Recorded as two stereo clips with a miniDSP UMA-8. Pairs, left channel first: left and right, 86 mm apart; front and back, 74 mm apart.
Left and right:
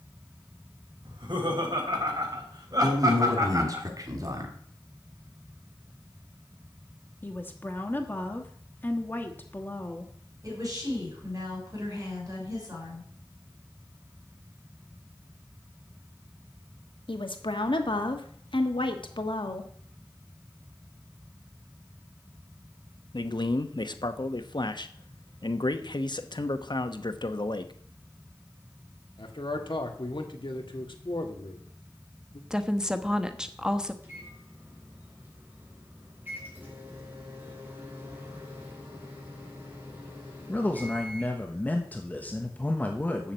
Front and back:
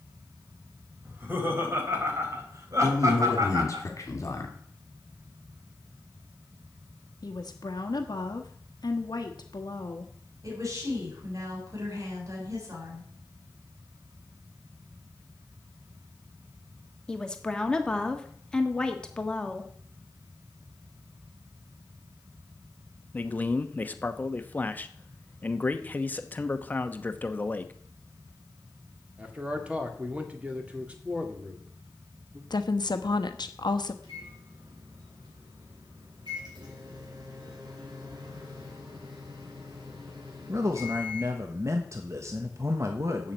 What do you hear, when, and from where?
1.1 s laughter: 115° right, 4 m; by 3.8 s 145° right, 4 m
2.8 s a man speaking: 45° right, 2.5 m
7.2 s a woman speaking: 25° left, 1.1 m
10.4 s a woman speaking: 135° right, 6.5 m
17.1 s a woman speaking: 80° left, 1.5 m
23.1 s a man speaking: 65° left, 1.0 m
29.2 s a man speaking: 110° left, 1.8 m
32.5 s a woman speaking: 10° right, 1.1 m
34.0 s a microwave: 160° right, 3.5 m
40.5 s a man speaking: 155° left, 1.1 m